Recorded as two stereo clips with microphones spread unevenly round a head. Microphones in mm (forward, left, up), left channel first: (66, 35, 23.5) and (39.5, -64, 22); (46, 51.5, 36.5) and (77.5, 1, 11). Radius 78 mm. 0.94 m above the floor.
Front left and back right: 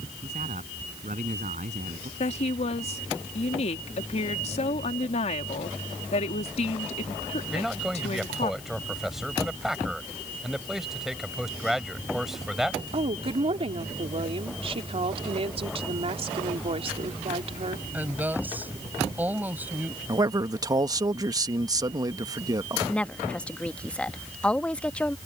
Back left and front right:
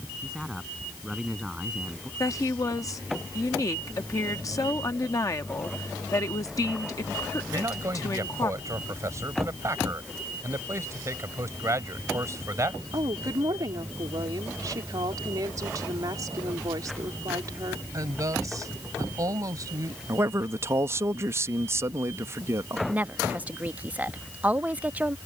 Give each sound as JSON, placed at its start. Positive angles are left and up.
{"t": 0.2, "sound": "a man speaking", "azimuth_deg": -150}
{"t": 2.2, "sound": "a woman speaking", "azimuth_deg": 80}
{"t": 7.5, "sound": "a man speaking", "azimuth_deg": -20}
{"t": 12.9, "sound": "a woman speaking", "azimuth_deg": -80}
{"t": 17.9, "sound": "a woman speaking", "azimuth_deg": -35}
{"t": 20.1, "sound": "a man speaking", "azimuth_deg": -60}
{"t": 22.9, "sound": "a woman speaking", "azimuth_deg": -5}